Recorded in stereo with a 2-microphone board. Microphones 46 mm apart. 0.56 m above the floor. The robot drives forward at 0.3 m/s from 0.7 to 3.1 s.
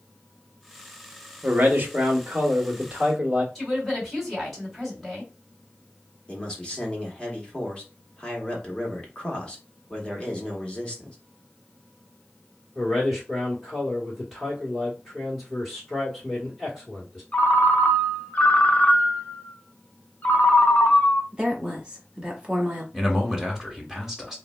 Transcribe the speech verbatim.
A reddish-brown color with a tiger-like... She would have been a Puseyite in the present day. They must be sending a heavy force higher up the river to cross, where there is no resistance. A reddish-brown color with the tiger-like transverse stripes made an excellent distinction. There it was, about four miles. In a moment after, he passed us.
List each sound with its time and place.
1.4 s a man speaking: 40° right (ahead or behind), 0.8 m; by 3.5 s 30° right (ahead or behind), 1.1 m
3.5 s a woman speaking: 5° left (ahead or behind), 1.7 m
6.3 s a man speaking: 25° left (ahead or behind), 1.0 m
12.8 s a man speaking: centre (ahead or behind), 1.5 m
17.3 s a ringtone: 35° left (ahead or behind), 0.6 m
21.3 s a woman speaking: 20° right (ahead or behind), 0.9 m
22.9 s a man speaking: 5° right (ahead or behind), 0.7 m